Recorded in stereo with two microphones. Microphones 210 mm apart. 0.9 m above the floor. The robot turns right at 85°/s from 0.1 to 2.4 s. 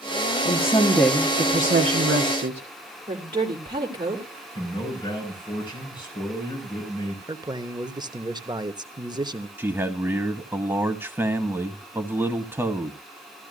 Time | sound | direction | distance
0.5 | a woman speaking | 135° left | 1.2 m
3.1 | a woman speaking | 25° right (ahead or behind) | 2.5 m
4.5 | a man speaking | 20° left (ahead or behind) | 6.5 m
7.3 | a man speaking | 20° right (ahead or behind) | 0.9 m
9.6 | a man speaking | 15° right (ahead or behind) | 1.1 m